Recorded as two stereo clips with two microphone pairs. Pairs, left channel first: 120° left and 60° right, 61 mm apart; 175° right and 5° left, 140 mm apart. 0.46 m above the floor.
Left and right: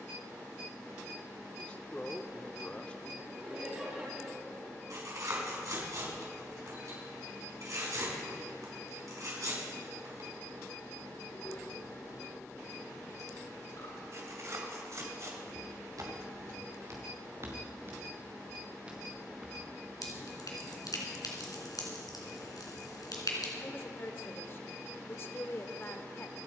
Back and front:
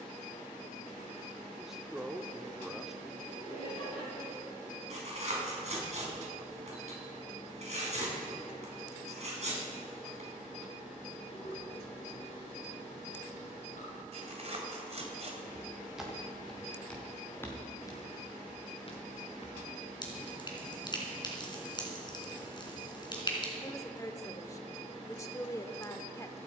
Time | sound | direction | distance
1.6 | a man speaking | 90° left | 0.8 m
3.2 | laughter | 130° right | 3.5 m
4.9 | tearing paper | 30° right | 4.5 m
11.3 | chewing | 150° left | 5 m
14.1 | tearing paper | 30° right | 2.5 m
15.4 | footsteps | 80° right | 5 m
20.0 | dripping | 125° left | 3 m
23.6 | a woman speaking | 135° left | 0.9 m